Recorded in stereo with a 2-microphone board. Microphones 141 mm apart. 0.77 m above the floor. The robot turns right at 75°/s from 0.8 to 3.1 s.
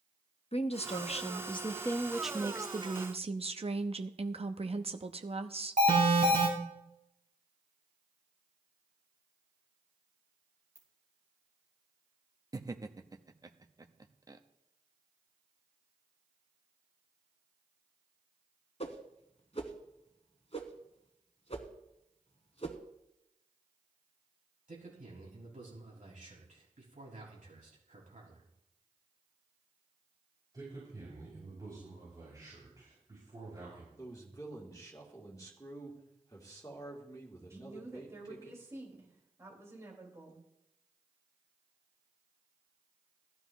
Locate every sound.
0.5 s a woman speaking: 75° left, 0.7 m; by 5.8 s 115° right, 0.7 m
5.8 s an alarm: 65° right (ahead or behind), 4 m
10.8 s a ringtone: 10° left (ahead or behind), 3.5 m
12.5 s laughter: 25° right (ahead or behind), 0.8 m
18.8 s a whoosh: 45° left (ahead or behind), 1.2 m
24.7 s a man speaking: 65° right (ahead or behind), 5 m
30.5 s a man speaking: 25° right (ahead or behind), 6 m
34.0 s a man speaking: 25° left (ahead or behind), 2.5 m
37.5 s a woman speaking: 20° right (ahead or behind), 4 m